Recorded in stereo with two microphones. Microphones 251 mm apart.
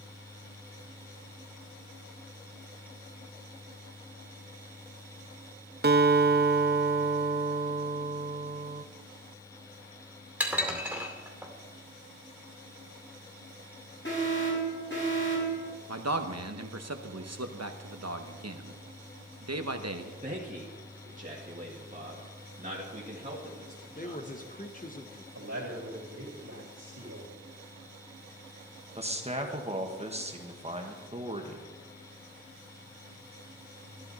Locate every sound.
5.8 s a guitar: 40° right (ahead or behind), 0.6 m
10.4 s dishes clattering: 5° right (ahead or behind), 2.5 m
14.1 s an alarm: 50° left (ahead or behind), 5.5 m
15.9 s a man speaking: 80° right, 1.0 m
20.2 s a man speaking: 30° right (ahead or behind), 1.9 m
24.0 s a man speaking: 35° left (ahead or behind), 1.1 m
25.4 s a man speaking: 80° right, 3 m
28.9 s a man speaking: 25° right (ahead or behind), 1.5 m